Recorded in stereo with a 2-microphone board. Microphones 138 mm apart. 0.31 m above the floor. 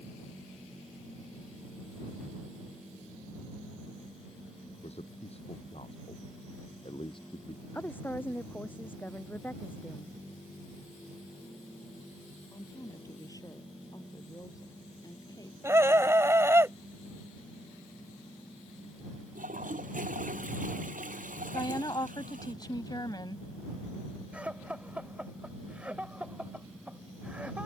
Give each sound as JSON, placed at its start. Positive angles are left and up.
{"t": 4.7, "sound": "a man speaking", "side_deg": 50}
{"t": 7.8, "sound": "a woman speaking", "side_deg": 15}
{"t": 12.5, "sound": "a woman speaking", "side_deg": 25}
{"t": 15.6, "sound": "a scream", "side_deg": -20}
{"t": 19.4, "sound": "a toilet flushing", "side_deg": -75}
{"t": 21.5, "sound": "a woman speaking", "side_deg": 30}
{"t": 24.3, "sound": "laughter", "side_deg": -10}